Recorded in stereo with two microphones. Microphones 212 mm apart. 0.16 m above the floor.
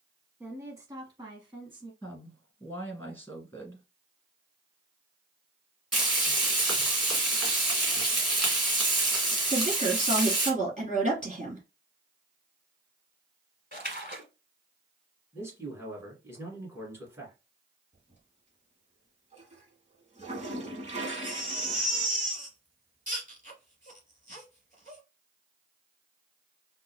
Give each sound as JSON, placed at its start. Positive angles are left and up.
{"t": 0.4, "sound": "a woman speaking", "side_deg": -10, "distance_m": 1.0}
{"t": 2.0, "sound": "a woman speaking", "side_deg": 10, "distance_m": 1.7}
{"t": 5.9, "sound": "frying", "side_deg": 0, "distance_m": 2.0}
{"t": 9.5, "sound": "a woman speaking", "side_deg": -35, "distance_m": 2.0}
{"t": 13.7, "sound": "a splash", "side_deg": 40, "distance_m": 0.9}
{"t": 15.3, "sound": "a man speaking", "side_deg": -10, "distance_m": 1.8}
{"t": 17.9, "sound": "a toilet flushing", "side_deg": -35, "distance_m": 0.8}
{"t": 21.1, "sound": "a baby crying", "side_deg": -35, "distance_m": 2.5}